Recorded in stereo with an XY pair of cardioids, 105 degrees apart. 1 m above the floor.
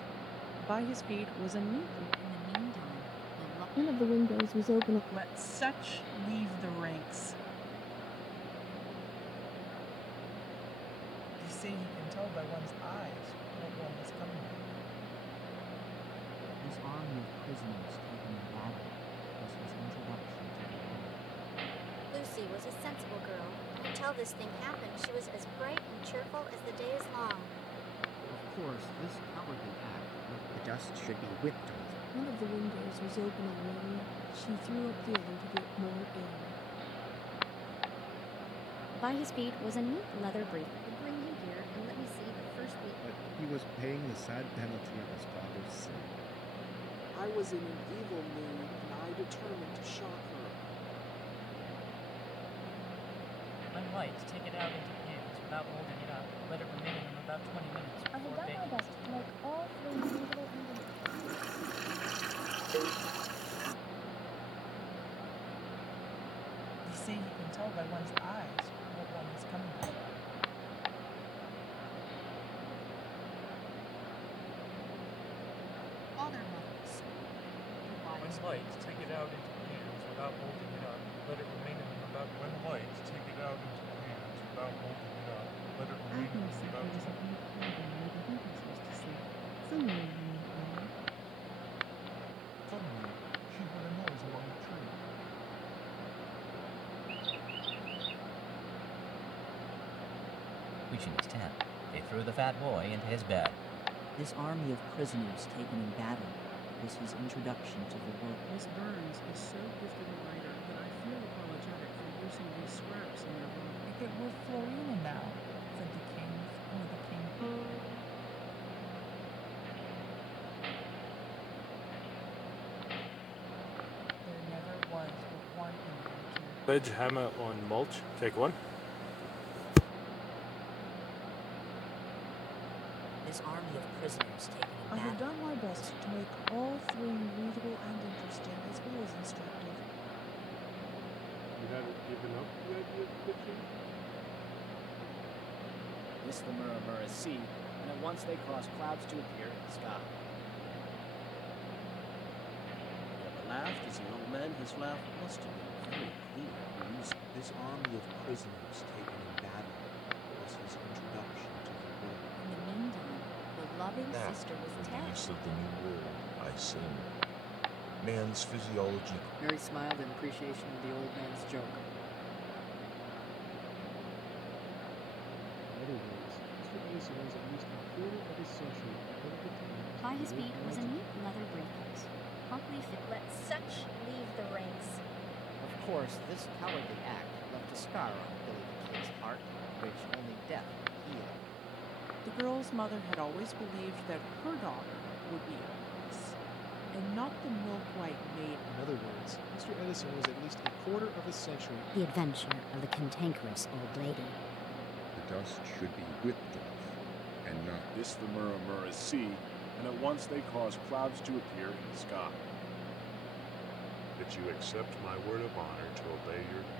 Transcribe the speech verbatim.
By his feet was a needle. In the meantime, the one of the windows was open. Let such leave the ranks. You see, you can tell by one's eyes what one is coming from. This army of prisoners taken in battle was his introduction to the enemy. Lucy was a sensible girl. Until this thing happened, she was as bright and cheerful as the day is long. Of course, this cowardly act, the dust should be whipped off. One of the windows was open alone. She threw up the other to get more air. By his feet was a neat leather brief. Bring him here and let me see the first week. But he was paying the sad penalty of his father's sin. I was in an evil mood, and I determined to shock her. Unlight, take it out into pans without molding it up. Let it remain in about twenty minutes before baking. I have done my best to make all three reasonable ingredients. You see, you can tell by one's eyes what one is coming from. All their mothers. When light, take it out into pans without molding it up. Let it remain in them about when light, take it out into pans without molding it up. Let it remain in them about twenty. Suddenly, she heard a noise along the tree. Reaching his tent, they threw the fat boy into his bed. This army of prisoners taken in battle was his introduction to the work. Miss Burns is so gifted a writer that I feel apologetic for using these scraps in your book. If it were Florina now, said the king, or the king. There never was but one Indian. Sledgehammer on mulch. Take one. This army of prisoners taken in battle. I have done my best to make all three readable and interesting, as well as instructive. You haven't given up the idea of pitching? This the Murmur is sea, and at once they cause clouds to appear in the sky. Never laughed as the old man. His laugh must have been very clear. This army of prisoners taken in battle was his introduction to the world. In the meantime, the loving that, sister was dead. The use of the new word, I sing. Man's physiology. Mary smiled in appreciation of the old man's joke. In other words, Mister Mason was at least a quarter of his century ahead of the time. By his feet was a neat leather briefcase. Promptly fit. Let such leave the ranks. Of course, this cowardly act left a scar on Billy the Kid's heart, which only death could heal. The girl's mother had always believed that her daughter would be a miss, and not the milk-white maid. In other words, Mister Edison was at least a quarter of a century. The adventure of the cantankerous old lady. The dust should be whipped off, and not this the Murmur sea, and at once they cause clouds to appear in the sky. That you accept my word of honor to obey your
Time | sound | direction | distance
0.6 | a woman speaking | 15° right | ?
2.2 | a woman speaking | 55° right | ?
3.8 | a woman speaking | 25° left | ?
5.1 | a woman speaking | 5° right | ?
11.4 | a woman speaking | straight ahead | ?
16.6 | a man speaking | 40° right | ?
22.1 | a woman speaking | 60° right | ?
28.3 | a man speaking | straight ahead | ?
30.6 | a man speaking | 55° right | ?
32.1 | a woman speaking | 50° left | ?
39.0 | a woman speaking | 30° left | ?
40.9 | a woman speaking | 55° right | ?
43.0 | a man speaking | 5° left | ?
47.1 | a woman speaking | 25° left | ?
53.7 | a man speaking | 20° left | ?
58.1 | a woman speaking | straight ahead | ?
59.9 | a toilet flushing | 45° right | ?
62.7 | a cowbell | 50° right | ?
66.9 | a woman speaking | straight ahead | ?
69.8 | a clunk | 45° right | ?
76.2 | a woman speaking | 40° right | ?
78.2 | a man speaking | 35° left | ?
82.4 | a man speaking | 10° right | ?
86.1 | a woman speaking | 65° right | ?
92.7 | a man speaking | 50° right | ?
97.1 | a bird | 50° right | ?
100.9 | a man speaking | 55° right | ?
104.2 | a man speaking | 10° right | ?
108.5 | a woman speaking | 45° right | ?
113.9 | a woman speaking | 35° right | ?
117.4 | a piano | 5° right | ?
124.2 | a woman speaking | 15° right | ?
126.7 | hammering | 25° left | ?
133.2 | a man speaking | 45° right | ?
134.9 | a woman speaking | 20° left | ?
141.5 | a man speaking | 65° right | ?
146.2 | a man speaking | 45° right | ?
153.2 | a man speaking | 20° left | ?
157.3 | a man speaking | 50° left | ?
162.4 | a woman speaking | 20° right | ?
164.1 | a man speaking | 60° right | ?
169.4 | a man speaking | 5° right | ?
175.7 | a man speaking | 55° right | ?
180.0 | a woman speaking | straight ahead | ?
183.1 | a woman speaking | 10° left | ?
185.6 | a man speaking | 60° right | ?
192.2 | a woman speaking | 10° right | ?
198.7 | a man speaking | 65° left | ?
201.9 | a woman speaking | 40° left | ?
205.2 | a man speaking | 25° right | ?
207.9 | a man speaking | 50° right | ?
214.2 | a man speaking | 65° right | ?